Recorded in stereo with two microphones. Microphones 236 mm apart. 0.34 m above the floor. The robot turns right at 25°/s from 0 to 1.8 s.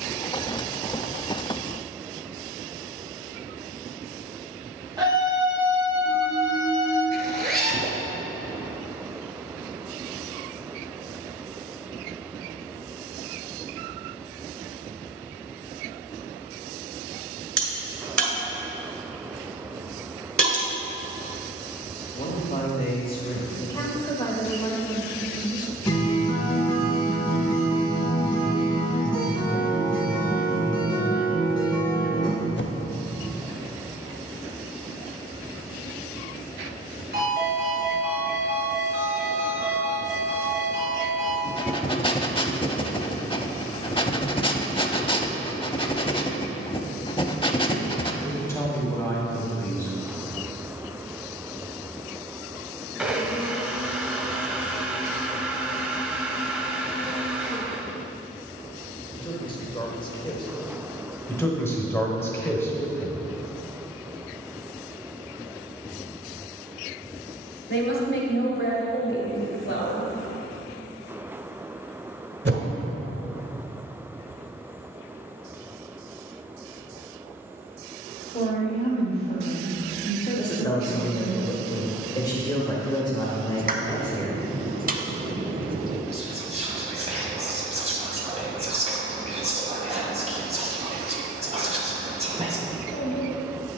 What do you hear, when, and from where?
5.0 s a scream: 15° right (ahead or behind), 2.5 m
7.1 s a zipper: 45° right (ahead or behind), 1.4 m
17.6 s a crack: 60° right (ahead or behind), 1.6 m
22.1 s a man speaking: 40° left (ahead or behind), 1.1 m
23.6 s a woman speaking: 15° left (ahead or behind), 1.0 m
25.9 s a guitar: 20° left (ahead or behind), 1.8 m
32.6 s a whoosh: 50° left (ahead or behind), 0.5 m
37.1 s a ringtone: 45° right (ahead or behind), 2.5 m
41.5 s breathing: 20° left (ahead or behind), 0.5 m
48.2 s a woman speaking: 10° left (ahead or behind), 2 m
53.0 s a blender: 5° right (ahead or behind), 1.0 m
59.1 s a man speaking: 20° left (ahead or behind), 1.0 m
61.3 s a man speaking: 10° left (ahead or behind), 1.1 m
67.7 s a woman speaking: 55° left (ahead or behind), 1.7 m
72.5 s a whoosh: 55° right (ahead or behind), 1.3 m
78.3 s a woman speaking: 40° left (ahead or behind), 1.2 m
80.4 s a man speaking: 20° left (ahead or behind), 1.4 m
83.6 s a pop: 40° right (ahead or behind), 0.6 m
86.1 s whispering: 30° right (ahead or behind), 1.7 m
92.7 s a child speaking: 50° left (ahead or behind), 1.4 m